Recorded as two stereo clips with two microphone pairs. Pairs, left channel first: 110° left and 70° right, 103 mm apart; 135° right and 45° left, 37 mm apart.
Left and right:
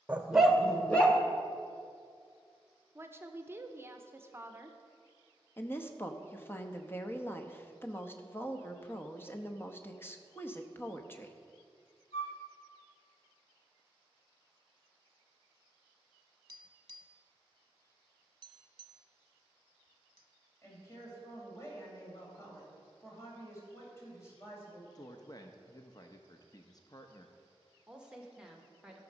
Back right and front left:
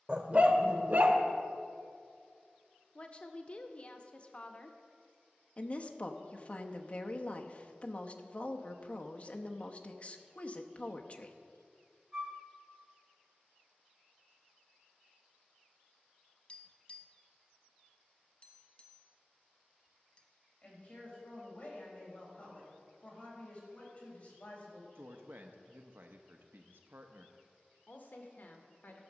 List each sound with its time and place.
0.1 s a dog barking: straight ahead, 0.9 m; by 1.2 s 35° left, 1.5 m
3.0 s a woman speaking: 110° right, 0.7 m
5.6 s a woman speaking: straight behind, 0.9 m
12.1 s a flute: 125° left, 3 m
16.5 s tapping: 85° right, 1.0 m
20.6 s a woman speaking: 175° left, 4 m
24.9 s a woman speaking: 60° left, 0.7 m
27.9 s a woman speaking: 150° right, 1.5 m